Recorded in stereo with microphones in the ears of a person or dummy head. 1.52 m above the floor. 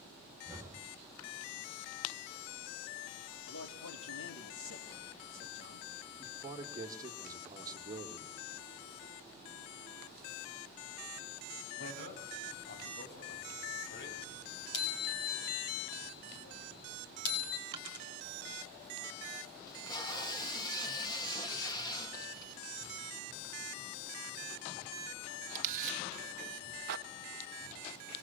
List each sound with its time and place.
0.5 s an explosion: 15° right (ahead or behind), 3 m
3.5 s a man speaking: 75° left (ahead or behind), 3.5 m
6.2 s a man speaking: 20° right (ahead or behind), 2.5 m
11.8 s a bicycle bell: 70° left (ahead or behind), 6.5 m
17.7 s a dropped coin: 20° right (ahead or behind), 3 m
19.7 s tape being pulled: 25° left (ahead or behind), 2.5 m
25.6 s a camera shutter: 50° right (ahead or behind), 1.1 m
26.9 s a zipper: 55° right (ahead or behind), 0.9 m